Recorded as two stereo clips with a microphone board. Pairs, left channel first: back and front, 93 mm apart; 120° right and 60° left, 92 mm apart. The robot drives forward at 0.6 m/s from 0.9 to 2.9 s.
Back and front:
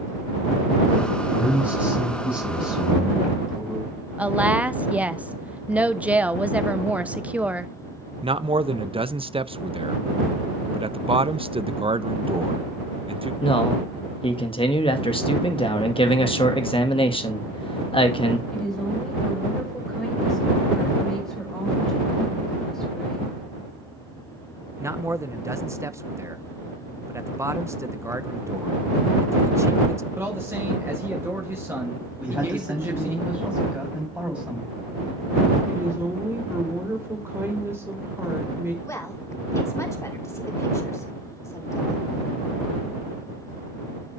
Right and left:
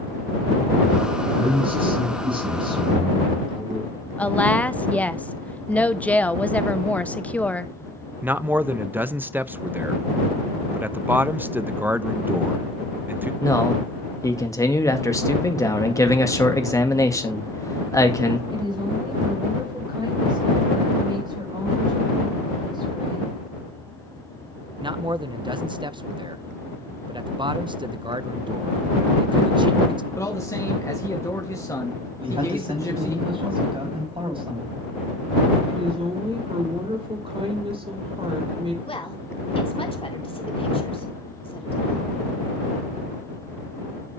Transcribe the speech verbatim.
Are you simply so surrounded by power? Alas, yes. No jail was ever more secure. Not more than a dozen steps were there, but at the bottom stood the guardroom door. And to No, he continued after stooping down and giving a short examination. I can... It is only her wonderful kindness of heart that makes her almost repellent, Miss Gray. Not more than a dozen steps were there, but at the bottom stood the guardroom door. And to achieve... But all the same, as he adored his son, he, he gave the gypsy... and quarrelsome. It is only her wonderful kindness of heart make... Well, it's much better to see the pictures, said Adela.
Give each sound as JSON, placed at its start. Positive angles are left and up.
{"t": 1.4, "sound": "a man speaking", "azimuth_deg": 75, "distance_m": 7.0}
{"t": 4.2, "sound": "a woman speaking", "azimuth_deg": -60, "distance_m": 0.7}
{"t": 8.2, "sound": "a man speaking", "azimuth_deg": -10, "distance_m": 0.5}
{"t": 13.4, "sound": "a man speaking", "azimuth_deg": -175, "distance_m": 1.7}
{"t": 18.5, "sound": "a woman speaking", "azimuth_deg": 95, "distance_m": 6.0}
{"t": 24.8, "sound": "a man speaking", "azimuth_deg": 50, "distance_m": 0.7}
{"t": 30.2, "sound": "a man speaking", "azimuth_deg": -65, "distance_m": 1.3}
{"t": 32.2, "sound": "a man speaking", "azimuth_deg": 75, "distance_m": 6.5}
{"t": 35.7, "sound": "a woman speaking", "azimuth_deg": 65, "distance_m": 4.0}
{"t": 38.8, "sound": "a woman speaking", "azimuth_deg": -125, "distance_m": 2.5}